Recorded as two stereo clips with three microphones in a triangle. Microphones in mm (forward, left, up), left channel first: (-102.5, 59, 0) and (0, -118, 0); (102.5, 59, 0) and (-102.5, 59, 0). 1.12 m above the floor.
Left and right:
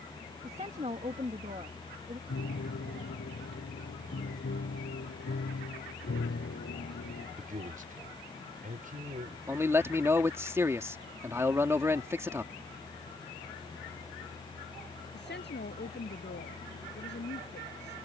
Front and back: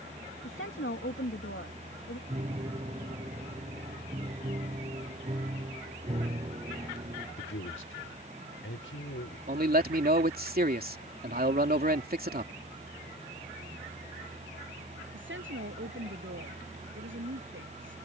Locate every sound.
0.4 s a woman speaking: 5° right
2.3 s a piano: 120° left
7.4 s a man speaking: 10° right
9.5 s a man speaking: 140° right
15.1 s a woman speaking: 155° left